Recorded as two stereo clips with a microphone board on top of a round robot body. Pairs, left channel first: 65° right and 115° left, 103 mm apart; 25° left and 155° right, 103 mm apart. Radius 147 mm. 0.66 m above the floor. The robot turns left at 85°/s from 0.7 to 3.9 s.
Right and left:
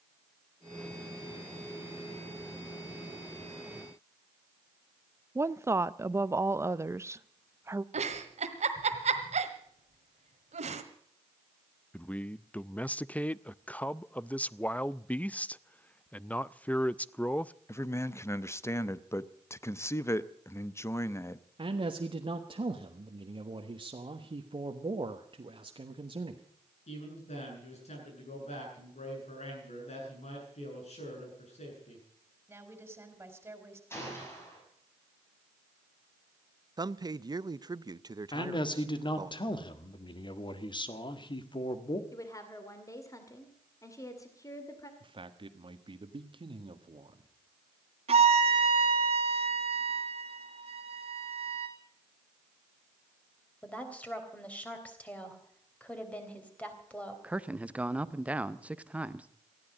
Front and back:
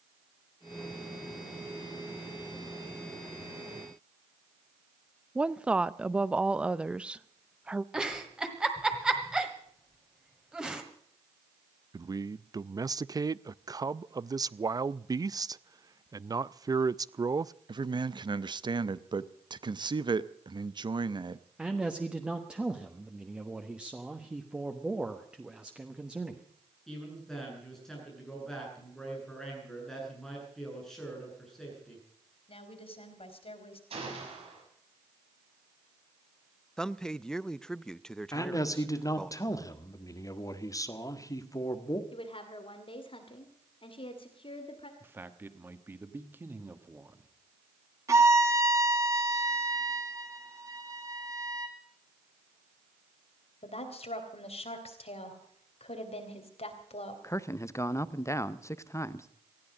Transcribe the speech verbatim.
One thought above all others. Har- Could we domesticate a cub of this wild beast and not fear its growth? Every man can understand it, but to conceive it and enjoin it. And as he did not tell him the meaning of what he saw, he forbore to ask him concerning it. Even then he was tempted to go back and brave her anger, that he might feel assured of her safety. Now we descend by stairways. Some paid yearly tribute to their tyrant. And as he did not tell him the meaning of what he saw, he forbore. He would have her one day's hunting, and she had secured the... Pre- In fact, it might be the beginning of one. But that stroke from the shark's tail could have been his death blow. Curtain has gone up and down six times.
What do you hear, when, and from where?
5.3 s a woman speaking: 135° left, 0.7 m
7.9 s a giggle: 120° left, 1.4 m
11.9 s a man speaking: 135° right, 0.6 m
17.7 s a man speaking: 125° right, 0.9 m
21.6 s a man speaking: 125° left, 1.4 m
26.9 s a man speaking: 65° right, 8.5 m
32.5 s a woman speaking: 45° left, 3.5 m
33.9 s a gunshot: 135° right, 7 m
36.8 s a man speaking: 105° left, 0.7 m
38.3 s a man speaking: 30° right, 1.8 m
42.1 s a woman speaking: 10° right, 2 m
45.0 s a man speaking: 135° left, 1.7 m
48.1 s a violin: 140° left, 1.2 m
53.6 s a woman speaking: 10° left, 3.5 m
57.2 s a man speaking: 45° left, 1.0 m